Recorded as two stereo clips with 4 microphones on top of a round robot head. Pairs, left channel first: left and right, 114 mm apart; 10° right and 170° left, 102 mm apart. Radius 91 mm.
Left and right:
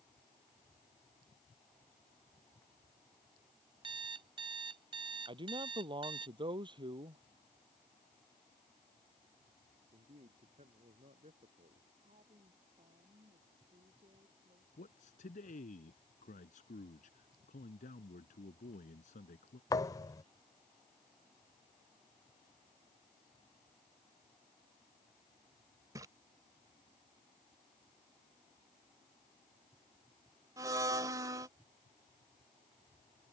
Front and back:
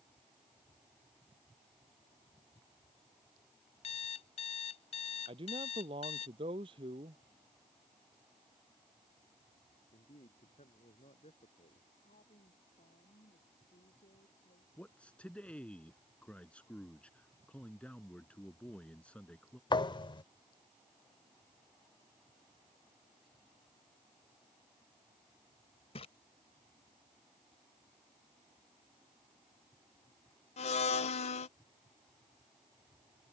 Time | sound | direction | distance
3.8 | an alarm clock | 40° right | ?
5.3 | a man speaking | 135° right | ?
9.9 | a man speaking | 50° right | ?
12.0 | a woman speaking | 40° right | ?
14.8 | a man speaking | 70° left | ?
19.7 | a thud | 30° left | ?
25.9 | a splash | 30° right | ?
30.6 | a blender | 25° right | ?